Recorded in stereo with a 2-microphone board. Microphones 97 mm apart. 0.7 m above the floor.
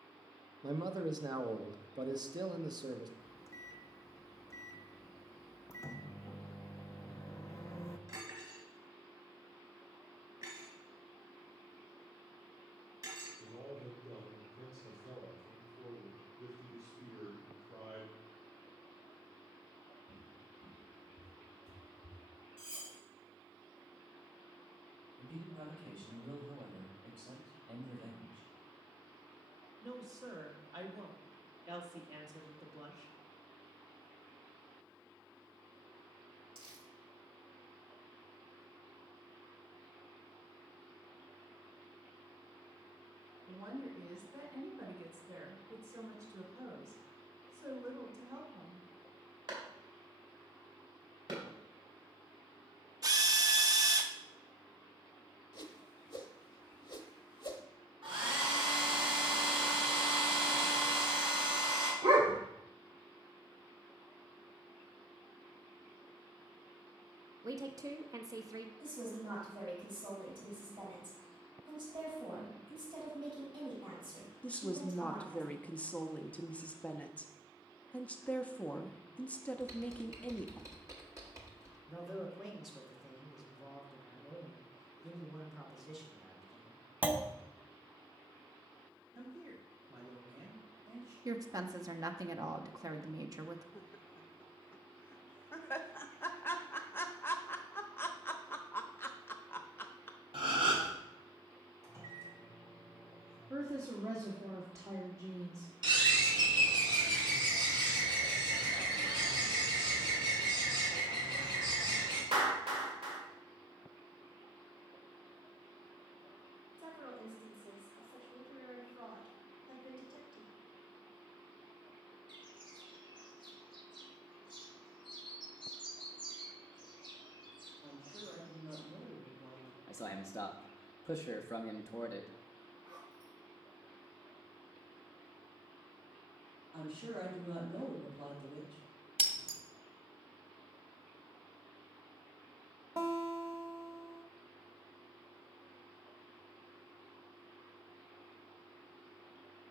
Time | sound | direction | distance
0.6 | a man speaking | 45° right (ahead or behind) | 0.7 m
3.2 | a microwave | 35° left (ahead or behind) | 0.5 m
8.1 | cutlery clinking | 45° right (ahead or behind) | 2.5 m
13.4 | a man speaking | 50° right (ahead or behind) | 2 m
20.1 | a cupboard door | 60° right (ahead or behind) | 3.5 m
22.6 | cutlery clinking | 75° right (ahead or behind) | 3 m
25.2 | a man speaking | 60° right (ahead or behind) | 3.5 m
29.8 | a woman speaking | 40° right (ahead or behind) | 1.5 m
36.5 | crumpling | 75° right (ahead or behind) | 1.6 m
43.5 | a woman speaking | 40° right (ahead or behind) | 2 m
49.5 | a clap | 60° right (ahead or behind) | 3 m
53.0 | a drill | 40° right (ahead or behind) | 0.6 m
55.5 | a whoosh | 50° left (ahead or behind) | 0.7 m
58.0 | a hair dryer | 70° right (ahead or behind) | 4 m
62.0 | a dog barking | 60° right (ahead or behind) | 1.0 m
67.4 | a woman speaking | 40° right (ahead or behind) | 0.6 m
68.8 | a woman speaking | 60° right (ahead or behind) | 3.5 m
74.4 | a woman speaking | 15° left (ahead or behind) | 0.6 m
79.6 | typing on a keyboard | 35° right (ahead or behind) | 1.2 m
81.9 | a man speaking | 5° right (ahead or behind) | 1.6 m
87.0 | a clunk | 20° right (ahead or behind) | 0.6 m
89.2 | a man speaking | 40° right (ahead or behind) | 1.2 m
91.2 | a woman speaking | 40° right (ahead or behind) | 0.6 m
93.7 | laughter | 25° left (ahead or behind) | 0.7 m
100.3 | a gasp | 70° right (ahead or behind) | 1.6 m
101.8 | a microwave | 35° right (ahead or behind) | 2.5 m
103.5 | a woman speaking | 35° right (ahead or behind) | 1.3 m
105.8 | a bird | 60° right (ahead or behind) | 2 m
112.3 | a clap | 70° right (ahead or behind) | 2.5 m
116.8 | a woman speaking | 65° right (ahead or behind) | 2.5 m
122.3 | a bird | 55° right (ahead or behind) | 1.3 m
127.8 | a woman speaking | 40° right (ahead or behind) | 1.5 m
129.9 | a man speaking | 30° left (ahead or behind) | 0.5 m
132.8 | a zipper | 65° right (ahead or behind) | 3 m
136.7 | a woman speaking | 75° right (ahead or behind) | 4 m
139.2 | breaking glass | 85° right | 0.6 m
143.0 | a guitar | 30° right (ahead or behind) | 0.7 m